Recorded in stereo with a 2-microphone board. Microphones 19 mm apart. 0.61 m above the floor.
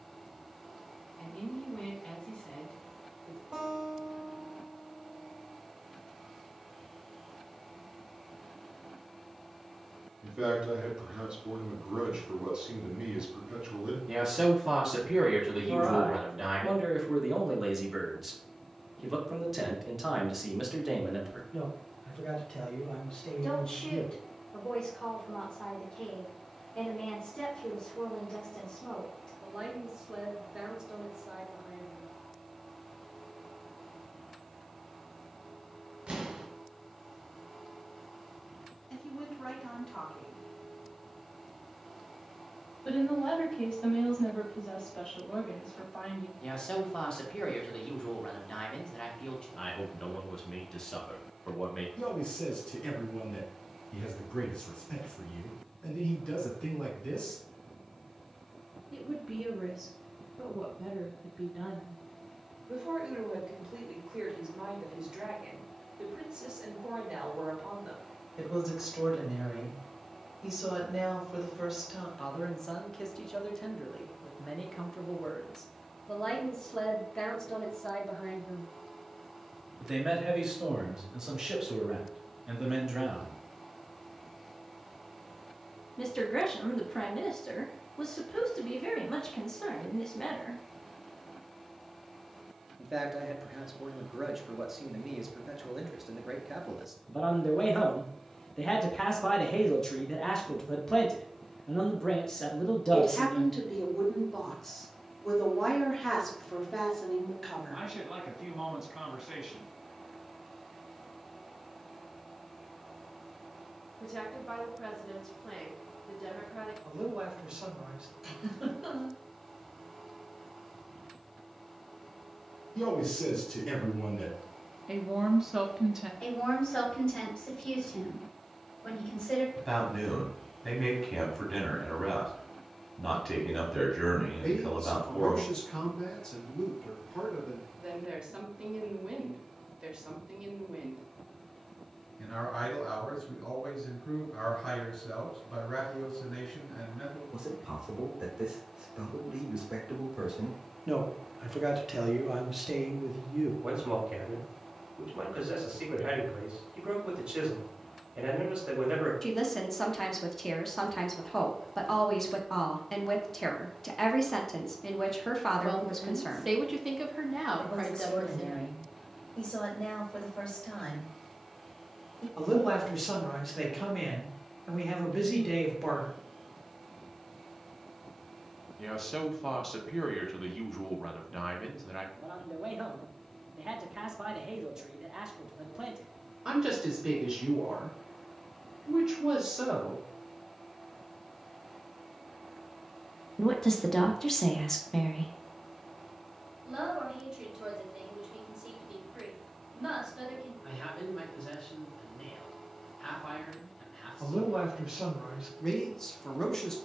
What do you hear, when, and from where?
1.2 s a woman speaking: 75° left (ahead or behind), 2 m
3.5 s a guitar: 55° right (ahead or behind), 1.8 m
10.2 s a man speaking: 50° right (ahead or behind), 1.6 m
14.1 s a man speaking: 25° right (ahead or behind), 1.2 m
15.7 s a man speaking: 5° right (ahead or behind), 1.0 m
21.5 s a man speaking: 60° left (ahead or behind), 2.0 m
23.4 s a woman speaking: 50° left (ahead or behind), 1.4 m
29.4 s a woman speaking: 35° right (ahead or behind), 1.1 m
36.1 s an explosion: 65° right (ahead or behind), 1.1 m
38.9 s a woman speaking: 30° left (ahead or behind), 1.3 m
42.9 s a woman speaking: 60° left (ahead or behind), 2 m
46.4 s a man speaking: 55° left (ahead or behind), 1.1 m
49.6 s a man speaking: 25° left (ahead or behind), 0.8 m
52.0 s a man speaking: 75° left (ahead or behind), 2 m
58.9 s a woman speaking: 10° right (ahead or behind), 0.8 m
62.7 s a woman speaking: 50° right (ahead or behind), 1.5 m
68.4 s a woman speaking: 20° right (ahead or behind), 2.0 m
72.2 s a man speaking: 25° left (ahead or behind), 0.7 m
76.1 s a woman speaking: 40° left (ahead or behind), 0.9 m
79.8 s a man speaking: 25° right (ahead or behind), 1.0 m
86.0 s a woman speaking: 25° left (ahead or behind), 0.6 m
92.8 s a man speaking: 10° right (ahead or behind), 0.6 m
97.1 s a man speaking: 25° left (ahead or behind), 0.6 m
102.9 s a woman speaking: 15° left (ahead or behind), 1.2 m
107.7 s a man speaking: 20° right (ahead or behind), 1.1 m
114.0 s a woman speaking: 15° left (ahead or behind), 1.1 m
116.8 s a man speaking: 50° right (ahead or behind), 1.0 m
118.2 s a giggle: 10° right (ahead or behind), 1.7 m
122.8 s a man speaking: 25° left (ahead or behind), 2 m
124.9 s a woman speaking: 20° right (ahead or behind), 0.6 m
126.2 s a woman speaking: 70° left (ahead or behind), 2.5 m
129.6 s a man speaking: 15° left (ahead or behind), 1.4 m
134.4 s a man speaking: 50° left (ahead or behind), 1.7 m
137.8 s a woman speaking: 40° right (ahead or behind), 0.9 m
142.2 s a man speaking: 30° left (ahead or behind), 2 m
147.3 s a man speaking: 45° right (ahead or behind), 1.5 m
150.9 s a man speaking: 5° right (ahead or behind), 0.7 m
153.6 s a man speaking: 60° right (ahead or behind), 1.5 m
159.2 s a woman speaking: 15° left (ahead or behind), 0.7 m
165.6 s a woman speaking: 15° right (ahead or behind), 0.7 m
167.6 s a woman speaking: 65° left (ahead or behind), 2 m
172.4 s a man speaking: 15° left (ahead or behind), 1.1 m
178.8 s a man speaking: 10° left (ahead or behind), 0.7 m
182.2 s a man speaking: 35° right (ahead or behind), 0.7 m
186.4 s a woman speaking: 30° right (ahead or behind), 1.6 m
193.4 s a woman speaking: 25° left (ahead or behind), 0.5 m
196.7 s a woman speaking: 30° right (ahead or behind), 1.6 m
200.6 s a man speaking: 40° left (ahead or behind), 2 m
204.2 s a man speaking: 30° right (ahead or behind), 1.0 m
205.6 s a man speaking: 20° left (ahead or behind), 0.6 m